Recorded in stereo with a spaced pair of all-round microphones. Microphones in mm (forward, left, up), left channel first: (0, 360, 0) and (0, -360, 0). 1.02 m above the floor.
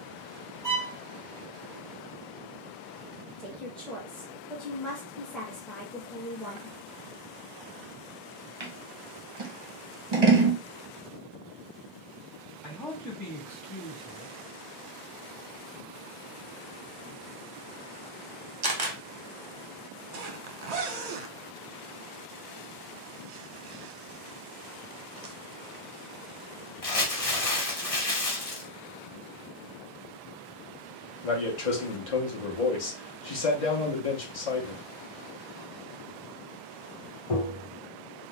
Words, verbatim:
Take your choice, but you must be satisfied with only one. I hope to be excused. Not yet trusting the tones of her voice, she sat down on the bench beside him.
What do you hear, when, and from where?
0.6 s a violin: 5° left (ahead or behind), 0.9 m
3.4 s a woman speaking: centre (ahead or behind), 0.7 m
8.6 s scissors: 40° right (ahead or behind), 0.7 m
12.6 s a man speaking: centre (ahead or behind), 1.7 m
18.6 s a camera shutter: 35° right (ahead or behind), 0.6 m
20.1 s a zipper: 60° right (ahead or behind), 0.5 m
26.8 s crumpling: 50° left (ahead or behind), 1.4 m
31.2 s a man speaking: 50° left (ahead or behind), 1.0 m
37.3 s tapping: 55° left (ahead or behind), 1.0 m